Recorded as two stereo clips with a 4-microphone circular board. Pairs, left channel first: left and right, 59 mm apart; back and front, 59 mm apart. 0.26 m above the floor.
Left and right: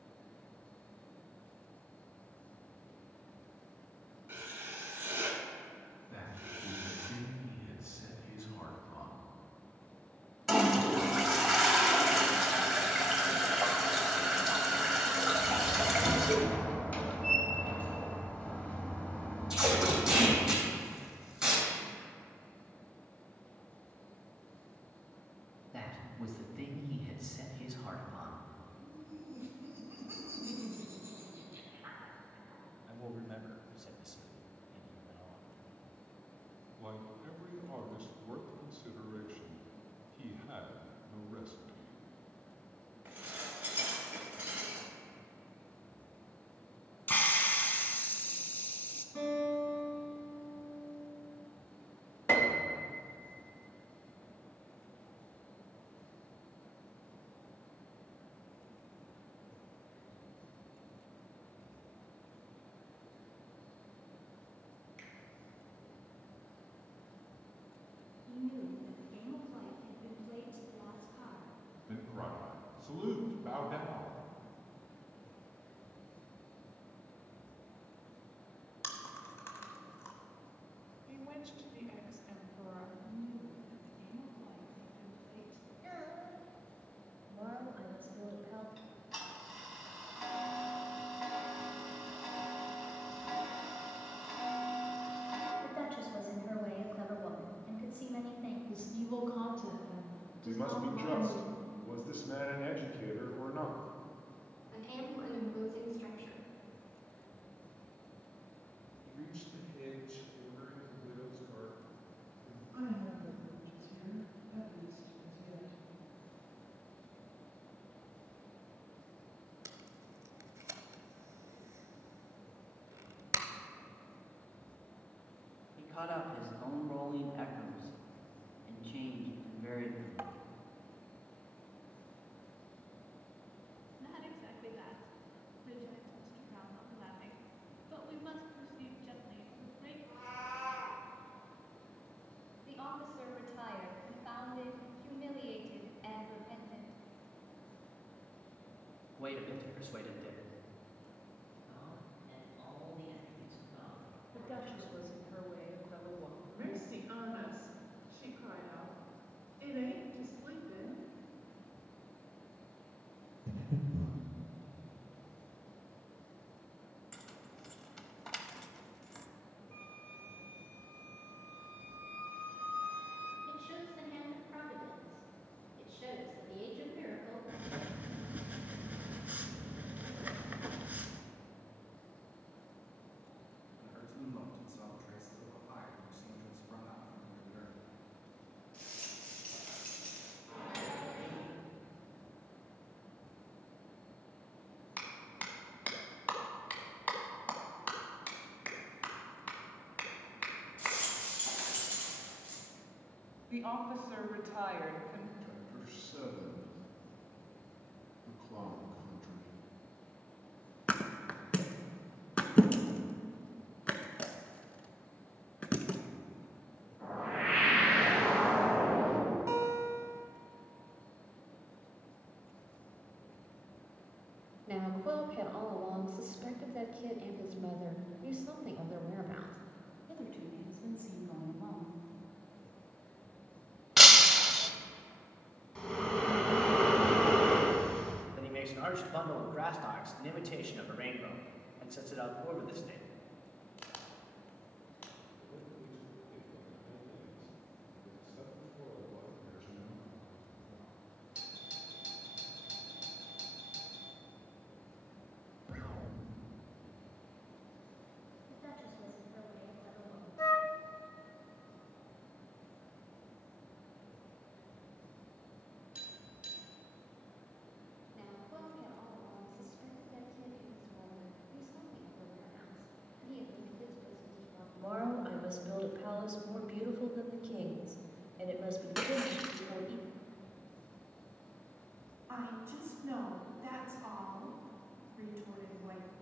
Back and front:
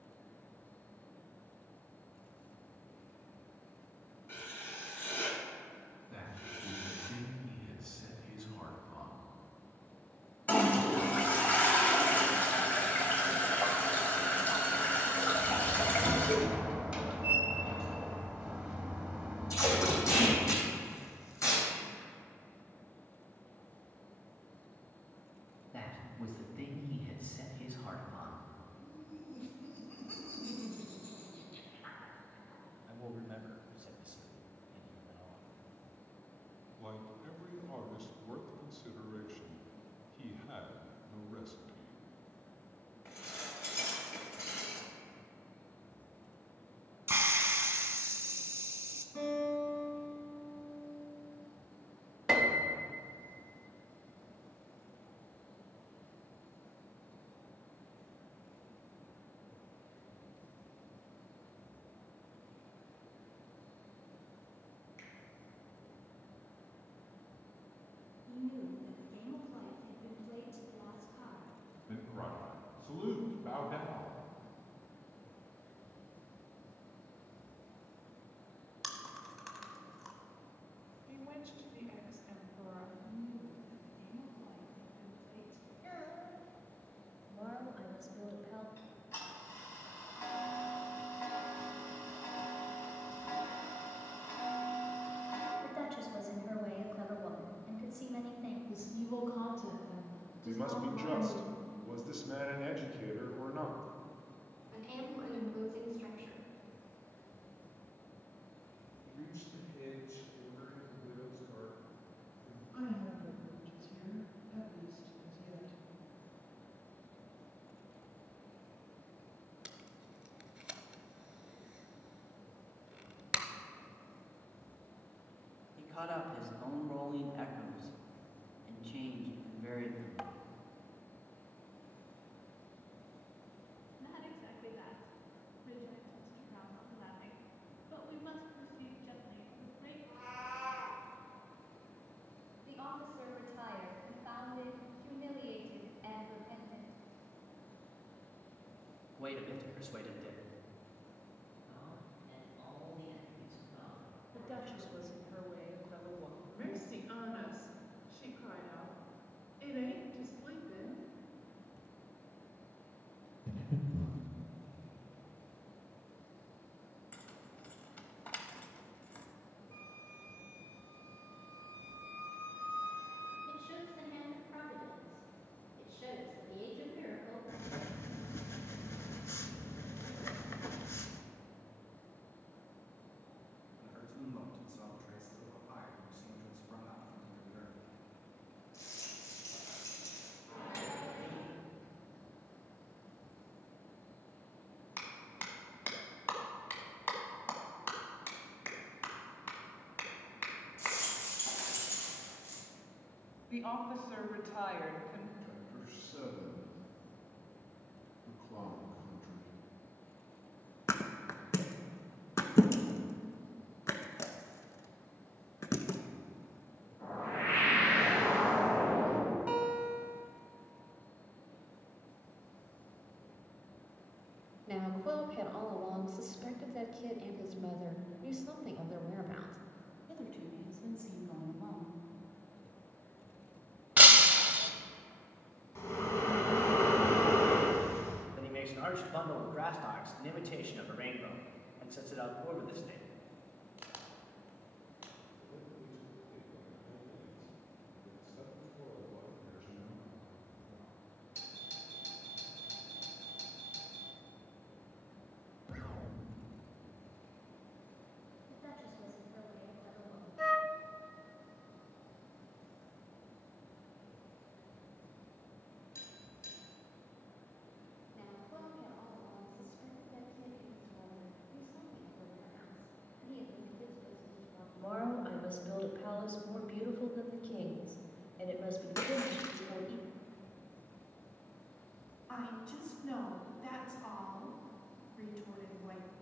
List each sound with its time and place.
4.3 s writing: 140° right, 1.6 m
6.1 s a man speaking: 105° left, 2.5 m
10.5 s a toilet flushing: 175° right, 1.4 m
15.3 s a door slam: 60° left, 1.0 m
19.5 s tape being pulled: 170° right, 3.5 m
25.7 s a man speaking: 165° left, 1.6 m
28.8 s laughter: 125° right, 2.5 m
32.9 s a man speaking: 20° right, 1.0 m
36.8 s a man speaking: 105° right, 1.0 m
43.0 s dishes clattering: 150° right, 2.5 m
47.1 s a hiss: 40° left, 0.5 m
49.1 s a guitar: 140° left, 3 m
52.3 s a piano: 75° left, 1.0 m
65.0 s a finger snap: 165° left, 2 m
68.3 s a woman speaking: 150° left, 2 m
71.9 s a man speaking: 175° right, 1.2 m
78.8 s chewing: 90° left, 1.0 m
81.1 s a woman speaking: straight ahead, 0.9 m
83.0 s a woman speaking: 145° left, 2 m
85.8 s a child speaking: 170° right, 0.9 m
87.3 s a woman speaking: 100° right, 1.5 m
88.8 s ticking: straight behind, 2.0 m
95.6 s a woman speaking: 95° left, 1.6 m
98.7 s a woman speaking: 160° left, 2.0 m
100.5 s a man speaking: 75° left, 1.1 m
104.7 s a woman speaking: 70° left, 3.5 m
109.0 s a man speaking: 165° left, 2.5 m
112.7 s a woman speaking: 120° right, 3 m
119.7 s tape being pulled: 75° right, 0.6 m
125.8 s a man speaking: 105° left, 1.5 m
130.2 s tapping: 85° right, 0.5 m
134.0 s a woman speaking: 170° right, 1.7 m
140.1 s a cat meowing: 75° left, 3 m
142.6 s a woman speaking: 20° left, 1.1 m
149.2 s a man speaking: 115° left, 1.4 m
151.7 s a man speaking: 135° left, 3.5 m
154.3 s a woman speaking: 100° left, 1.3 m
156.5 s a woman speaking: 135° right, 2.5 m
163.5 s breathing: 125° right, 1.8 m
167.1 s keys jangling: 165° left, 0.7 m
169.7 s a flute: 150° left, 1.4 m
173.5 s a woman speaking: 175° right, 2.5 m
177.5 s writing: 150° right, 0.6 m
183.8 s a man speaking: 115° left, 2.5 m
188.7 s a rattle: 160° left, 2 m
190.5 s a microwave: 175° left, 1.9 m
195.0 s a clap: 140° left, 1.3 m
200.8 s a rattle: 150° left, 3 m
203.5 s a woman speaking: 130° right, 1.1 m
205.4 s a man speaking: 170° left, 2.5 m
210.9 s a thud: 155° left, 0.6 m
217.0 s a whoosh: 165° left, 3.5 m
219.5 s a guitar: 70° right, 0.8 m
224.7 s a woman speaking: 65° right, 1.0 m
230.1 s a woman speaking: 125° left, 1.5 m
234.0 s breaking glass: 5° right, 0.6 m
235.8 s breathing: 165° left, 1.0 m
238.4 s a man speaking: 150° left, 1.1 m
243.8 s a crack: 45° left, 1.2 m
245.3 s a man speaking: 150° left, 4 m
249.4 s a man speaking: 40° left, 1.7 m
251.3 s a doorbell: 155° right, 2.5 m
255.7 s an explosion: 110° right, 0.6 m
258.5 s a woman speaking: 135° left, 3 m
260.4 s a flute: 95° left, 0.5 m
265.9 s tapping: 155° right, 3 m
268.1 s a woman speaking: 160° right, 1.4 m
274.8 s a woman speaking: 145° right, 1.2 m
279.0 s a splash: straight behind, 1.0 m
282.3 s a woman speaking: 115° right, 1.7 m